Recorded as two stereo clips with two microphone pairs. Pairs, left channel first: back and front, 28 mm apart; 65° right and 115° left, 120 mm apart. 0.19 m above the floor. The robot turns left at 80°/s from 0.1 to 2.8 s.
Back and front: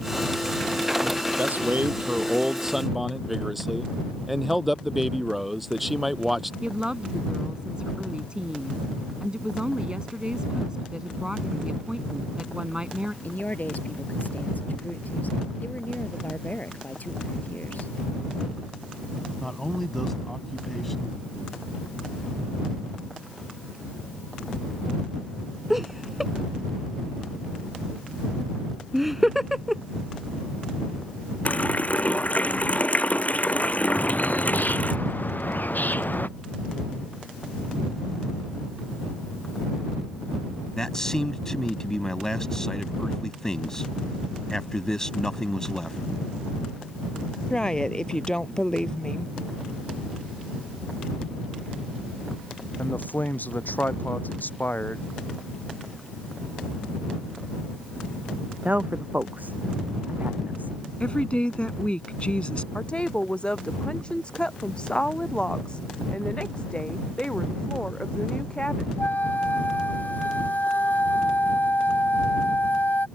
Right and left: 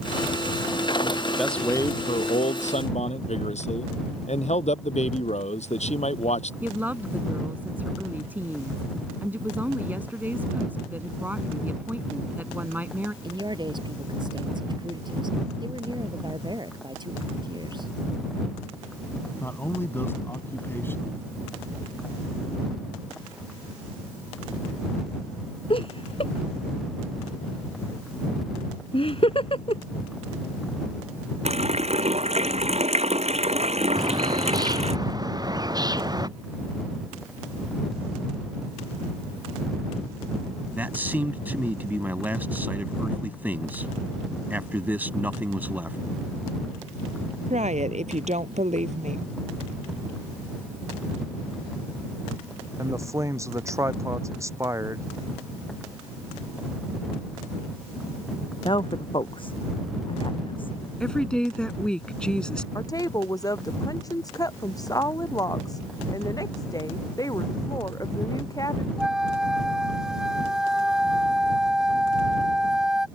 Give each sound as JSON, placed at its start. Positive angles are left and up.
{"t": 1.4, "sound": "a man speaking", "azimuth_deg": 30}
{"t": 6.6, "sound": "a woman speaking", "azimuth_deg": 45}
{"t": 13.2, "sound": "a man speaking", "azimuth_deg": 165}
{"t": 19.4, "sound": "a man speaking", "azimuth_deg": -110}
{"t": 25.7, "sound": "laughter", "azimuth_deg": -80}
{"t": 31.4, "sound": "a running tap", "azimuth_deg": 145}
{"t": 34.0, "sound": "a bird", "azimuth_deg": 170}
{"t": 40.8, "sound": "a man speaking", "azimuth_deg": 160}
{"t": 47.5, "sound": "a woman speaking", "azimuth_deg": 115}
{"t": 52.8, "sound": "a man speaking", "azimuth_deg": 180}
{"t": 58.6, "sound": "a woman speaking", "azimuth_deg": -20}
{"t": 61.0, "sound": "a woman speaking", "azimuth_deg": -145}
{"t": 62.8, "sound": "a woman speaking", "azimuth_deg": -125}
{"t": 69.0, "sound": "a flute", "azimuth_deg": -160}